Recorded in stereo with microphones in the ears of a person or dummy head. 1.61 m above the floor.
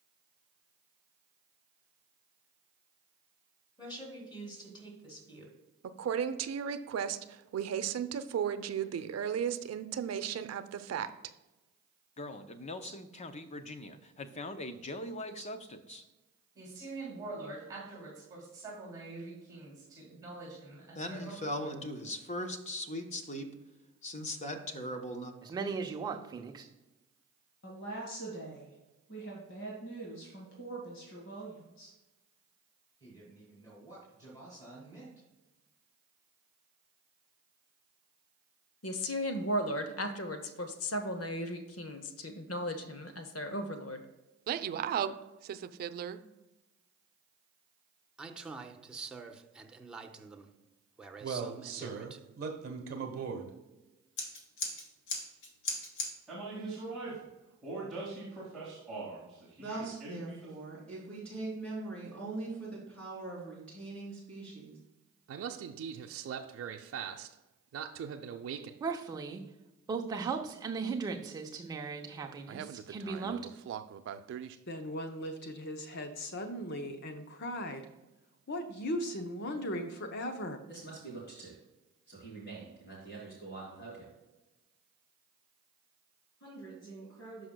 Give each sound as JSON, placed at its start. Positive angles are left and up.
{"t": 3.8, "sound": "a woman speaking", "side_deg": 25, "distance_m": 3.0}
{"t": 5.8, "sound": "a woman speaking", "side_deg": -75, "distance_m": 0.6}
{"t": 12.2, "sound": "a man speaking", "side_deg": 40, "distance_m": 0.5}
{"t": 16.6, "sound": "a woman speaking", "side_deg": -15, "distance_m": 3.0}
{"t": 20.9, "sound": "a man speaking", "side_deg": 40, "distance_m": 1.0}
{"t": 25.4, "sound": "a man speaking", "side_deg": -20, "distance_m": 0.7}
{"t": 27.6, "sound": "a woman speaking", "side_deg": 70, "distance_m": 1.6}
{"t": 33.0, "sound": "a man speaking", "side_deg": 20, "distance_m": 2.5}
{"t": 38.8, "sound": "a woman speaking", "side_deg": 75, "distance_m": 0.7}
{"t": 44.5, "sound": "a woman speaking", "side_deg": -55, "distance_m": 0.6}
{"t": 48.2, "sound": "a man speaking", "side_deg": -5, "distance_m": 0.9}
{"t": 51.2, "sound": "a man speaking", "side_deg": -40, "distance_m": 1.2}
{"t": 54.2, "sound": "scissors", "side_deg": 70, "distance_m": 1.5}
{"t": 56.3, "sound": "a man speaking", "side_deg": 0, "distance_m": 2.0}
{"t": 59.6, "sound": "a woman speaking", "side_deg": 10, "distance_m": 3.0}
{"t": 65.3, "sound": "a man speaking", "side_deg": -65, "distance_m": 0.6}
{"t": 68.8, "sound": "a woman speaking", "side_deg": -15, "distance_m": 0.7}
{"t": 72.5, "sound": "a man speaking", "side_deg": -65, "distance_m": 0.6}
{"t": 74.7, "sound": "a woman speaking", "side_deg": 60, "distance_m": 0.7}
{"t": 80.7, "sound": "a man speaking", "side_deg": 60, "distance_m": 3.5}
{"t": 86.4, "sound": "a woman speaking", "side_deg": 85, "distance_m": 3.0}